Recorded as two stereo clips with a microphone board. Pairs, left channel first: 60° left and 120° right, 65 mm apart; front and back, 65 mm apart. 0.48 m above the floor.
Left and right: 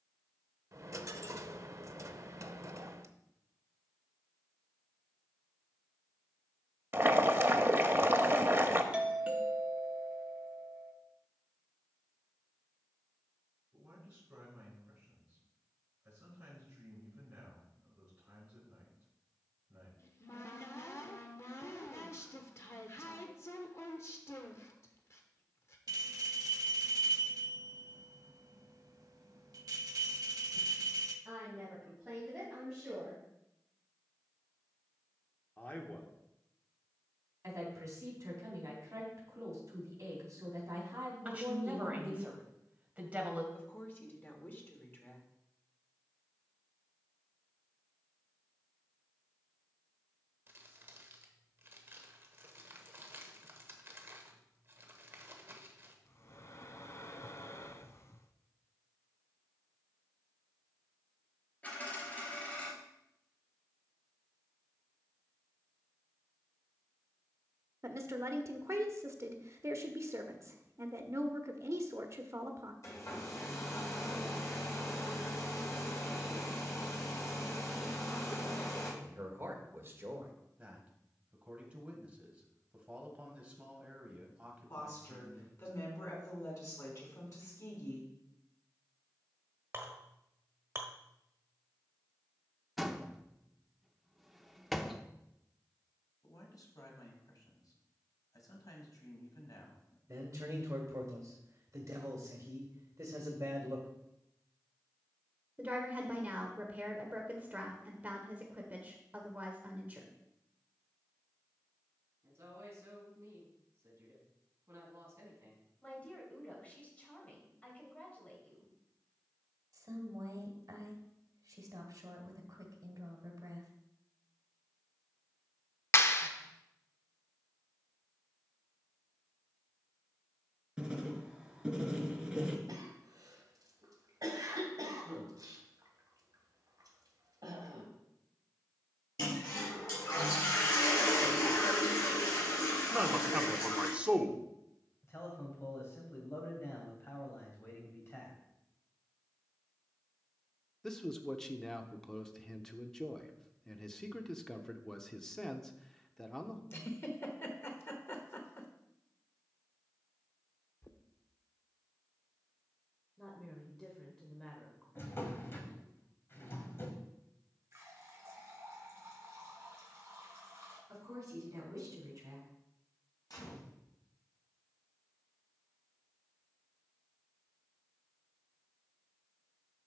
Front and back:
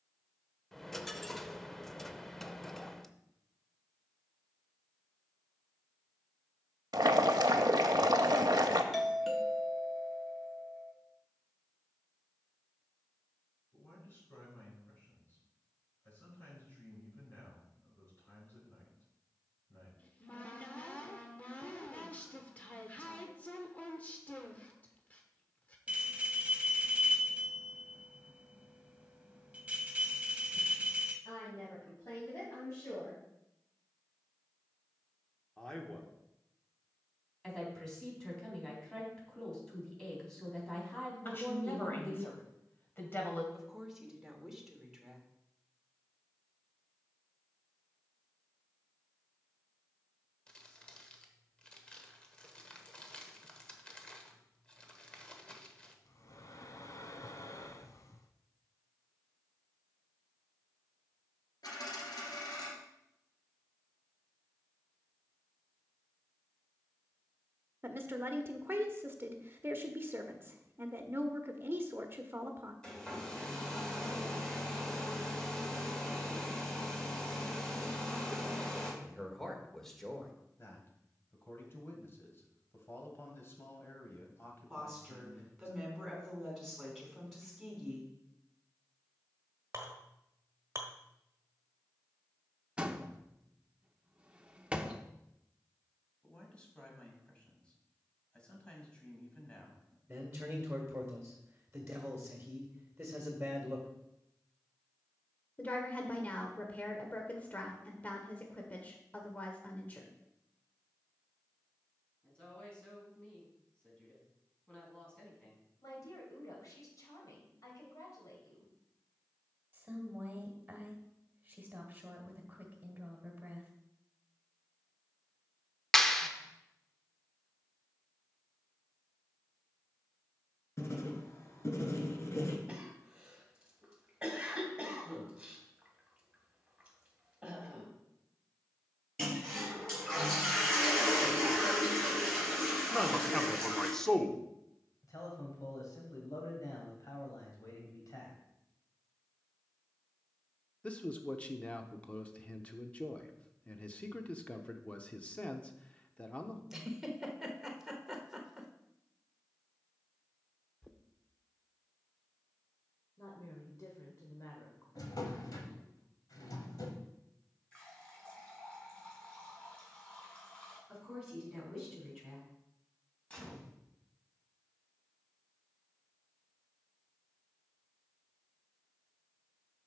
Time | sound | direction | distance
0.7 | a dropped coin | 85° right | 0.5 m
6.9 | boiling | 175° right | 0.7 m
8.9 | a doorbell | 90° right | 1.2 m
13.7 | a man speaking | 50° right | 5 m
20.0 | a cupboard door | 55° left | 1.0 m
25.9 | a bell | 110° right | 0.8 m
31.2 | a woman speaking | 50° right | 3 m
35.6 | a man speaking | 60° left | 1.3 m
37.4 | a woman speaking | 80° right | 4 m
41.2 | a woman speaking | 55° right | 2 m
43.5 | a woman speaking | 100° left | 1.5 m
50.5 | crumpling | 70° right | 1.1 m
56.0 | breathing | 25° left | 0.6 m
61.6 | a dropped coin | 5° right | 2.5 m
67.8 | a woman speaking | 140° right | 1.1 m
72.8 | a hair dryer | 75° left | 2 m
79.0 | a man speaking | 85° right | 1.6 m
80.6 | a man speaking | 50° right | 2 m
84.7 | a woman speaking | 85° left | 4.5 m
89.7 | a clink | 155° right | 1.2 m
92.8 | a door slam | 150° left | 0.6 m
96.2 | a man speaking | 70° left | 2.5 m
100.1 | a man speaking | 115° right | 2 m
105.6 | a woman speaking | 60° right | 1.2 m
112.2 | a woman speaking | 75° right | 3.5 m
115.8 | a woman speaking | 5° right | 3 m
119.7 | a woman speaking | 120° right | 2.0 m
125.9 | a clap | 80° left | 0.6 m
130.8 | writing | 45° right | 1.6 m
132.7 | a cough | 105° right | 2.5 m
139.2 | a toilet flushing | 80° left | 4.5 m
142.9 | a man speaking | 70° right | 0.8 m
145.0 | a man speaking | 15° left | 2.5 m
150.8 | a man speaking | 5° right | 0.7 m
156.7 | a giggle | 100° left | 1.1 m
160.8 | knocking | 75° left | 0.6 m
163.2 | a woman speaking | 20° right | 1.6 m
164.9 | a drawer | 10° left | 1.2 m
167.7 | a running tap | 70° right | 3 m
170.9 | a woman speaking | 90° right | 4.5 m
173.3 | a gunshot | 70° left | 2.5 m